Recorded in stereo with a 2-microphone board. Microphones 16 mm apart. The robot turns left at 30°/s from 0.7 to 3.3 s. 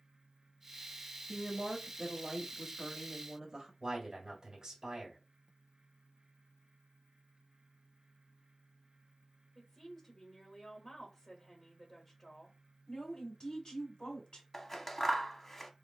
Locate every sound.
1.3 s a woman speaking: 10° left, 1.2 m; by 3.7 s 50° right, 1.2 m
3.8 s a man speaking: 35° right (ahead or behind), 1.5 m
9.6 s a woman speaking: 15° left (ahead or behind), 1.3 m
12.9 s a woman speaking: 50° left (ahead or behind), 1.7 m
14.5 s scissors: 20° left (ahead or behind), 0.5 m